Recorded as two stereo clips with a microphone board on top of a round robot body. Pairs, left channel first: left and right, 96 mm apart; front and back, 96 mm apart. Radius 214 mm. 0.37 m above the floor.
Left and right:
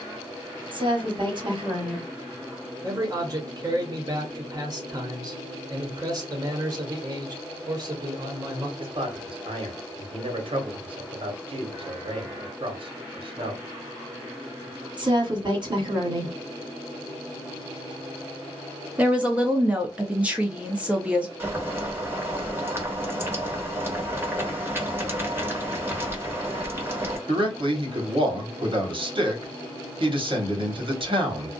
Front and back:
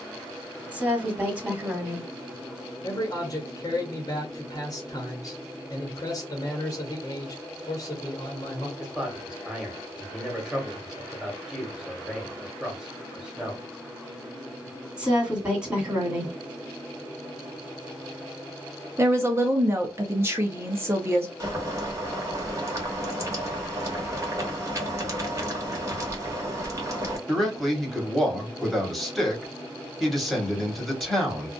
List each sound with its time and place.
0.7 s a woman speaking: 110° right, 1.7 m
2.8 s a man speaking: 40° right, 1.2 m
8.8 s a man speaking: 100° right, 1.4 m
15.0 s a woman speaking: 105° right, 2.0 m
19.0 s a woman speaking: 155° right, 0.9 m
21.4 s boiling: 145° right, 1.5 m
27.3 s a man speaking: 90° right, 1.4 m